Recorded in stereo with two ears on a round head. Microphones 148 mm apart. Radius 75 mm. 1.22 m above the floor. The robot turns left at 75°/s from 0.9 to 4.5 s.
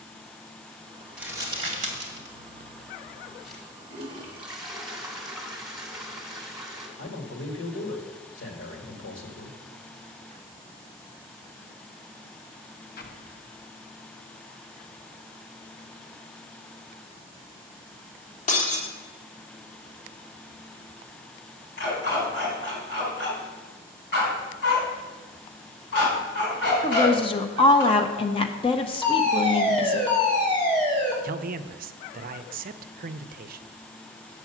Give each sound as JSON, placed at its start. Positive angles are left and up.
{"t": 1.2, "sound": "crumpling", "side_deg": -5, "distance_m": 1.9}
{"t": 3.9, "sound": "a toilet flushing", "azimuth_deg": -135, "distance_m": 2.0}
{"t": 7.0, "sound": "a man speaking", "side_deg": 85, "distance_m": 2.0}
{"t": 13.0, "sound": "an explosion", "side_deg": 55, "distance_m": 0.9}
{"t": 18.5, "sound": "breaking glass", "side_deg": 45, "distance_m": 1.7}
{"t": 21.8, "sound": "a dog barking", "side_deg": 80, "distance_m": 4.0}
{"t": 26.8, "sound": "a woman speaking", "side_deg": 30, "distance_m": 1.0}
{"t": 29.0, "sound": "a fire alarm", "side_deg": 30, "distance_m": 2.5}
{"t": 31.2, "sound": "a man speaking", "side_deg": -55, "distance_m": 0.5}